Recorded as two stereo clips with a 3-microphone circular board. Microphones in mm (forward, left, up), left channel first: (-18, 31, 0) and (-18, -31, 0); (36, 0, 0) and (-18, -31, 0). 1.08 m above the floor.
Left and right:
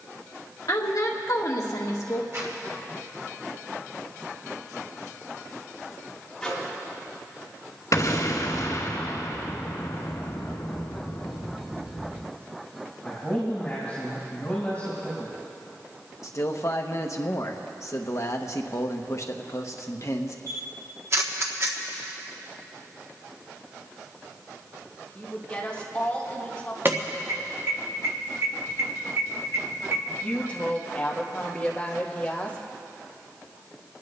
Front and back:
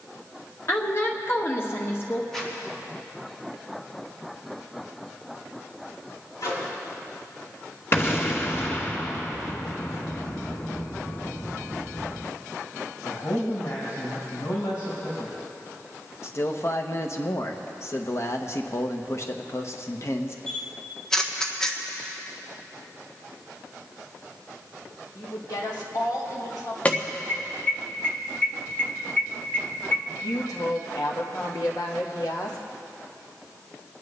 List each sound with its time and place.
0.7 s a woman speaking: 75° left, 1.8 m
2.3 s a zipper: 55° right, 2.5 m
6.4 s a microwave: straight ahead, 6.5 m
7.9 s an explosion: 75° left, 2.0 m
13.0 s a man speaking: 20° left, 4.5 m
16.2 s a man speaking: 65° left, 1.0 m
20.5 s a camera shutter: 50° right, 1.3 m
25.1 s a woman speaking: 20° left, 3 m
26.9 s an alarm: 40° right, 1.2 m
30.2 s a woman speaking: 20° left, 1.8 m